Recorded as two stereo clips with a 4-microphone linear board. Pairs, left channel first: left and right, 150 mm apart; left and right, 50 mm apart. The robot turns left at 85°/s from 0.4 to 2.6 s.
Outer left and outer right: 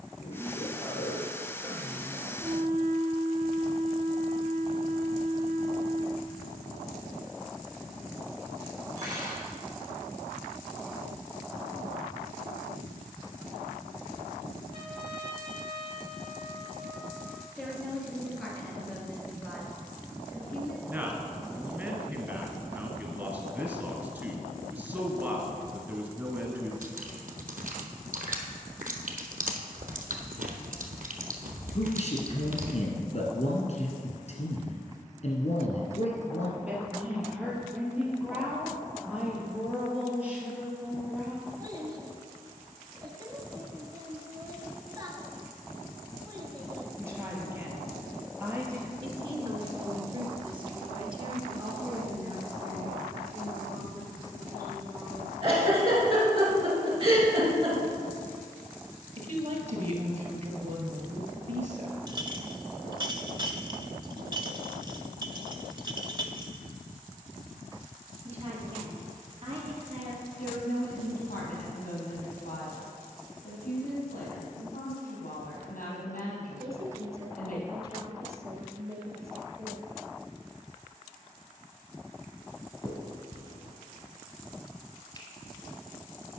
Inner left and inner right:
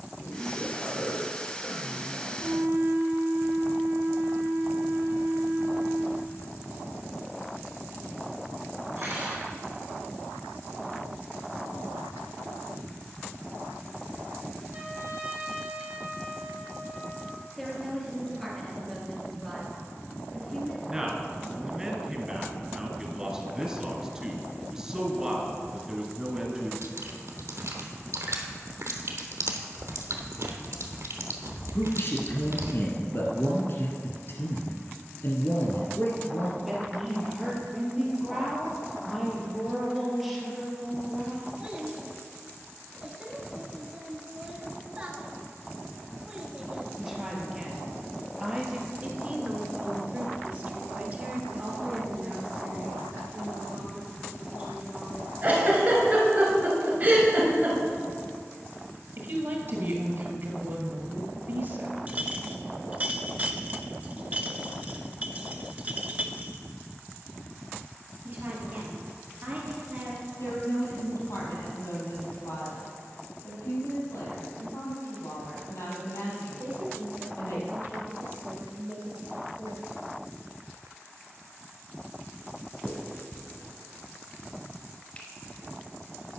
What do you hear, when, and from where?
0.2 s a man speaking: 90° left, 2.5 m; by 2.3 s 75° right, 2.5 m
2.4 s a flute: 55° right (ahead or behind), 0.5 m; by 6.5 s 70° right (ahead or behind), 0.5 m
9.0 s cutlery clinking: 60° right (ahead or behind), 3.5 m
14.7 s a trumpet: 40° right (ahead or behind), 2 m
17.6 s a woman speaking: centre (ahead or behind), 2.5 m
20.9 s a man speaking: 15° right (ahead or behind), 1.3 m
26.8 s dripping: 65° right (ahead or behind), 0.9 m
31.7 s a man speaking: 50° left (ahead or behind), 2 m
36.6 s a woman speaking: 10° right (ahead or behind), 2.5 m
41.6 s a child speaking: 25° right (ahead or behind), 1.3 m
47.0 s a woman speaking: 15° right (ahead or behind), 2 m
49.0 s a woman speaking: 35° right (ahead or behind), 1.2 m
51.5 s a woman speaking: 25° right (ahead or behind), 1.6 m
55.4 s a giggle: 35° right (ahead or behind), 2 m
59.2 s a woman speaking: 50° right (ahead or behind), 1.8 m
62.1 s a clink: 30° right (ahead or behind), 0.7 m
68.2 s a woman speaking: 45° right (ahead or behind), 2.5 m
70.4 s a woman speaking: 65° left (ahead or behind), 3.5 m
76.6 s a woman speaking: 45° right (ahead or behind), 1.5 m
82.8 s a finger snap: 30° left (ahead or behind), 1.3 m